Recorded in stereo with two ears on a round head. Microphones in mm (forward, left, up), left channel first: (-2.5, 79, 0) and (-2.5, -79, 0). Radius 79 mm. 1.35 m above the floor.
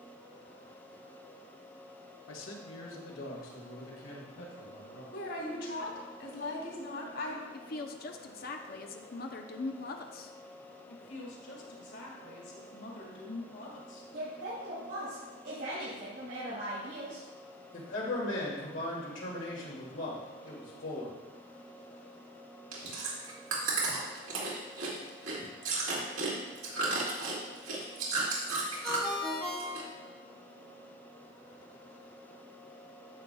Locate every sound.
2.3 s a man speaking: 75° left (ahead or behind), 1.1 m; by 5.0 s 90° left, 4 m
5.1 s a woman speaking: 70° left (ahead or behind), 3 m
7.5 s a woman speaking: 55° left (ahead or behind), 0.7 m
10.9 s a woman speaking: 65° left (ahead or behind), 2.5 m
14.1 s a woman speaking: 60° right (ahead or behind), 3.5 m
17.7 s a man speaking: 70° left (ahead or behind), 2.5 m
22.7 s chewing: 80° right, 2 m
28.8 s a ringtone: 5° left (ahead or behind), 1.8 m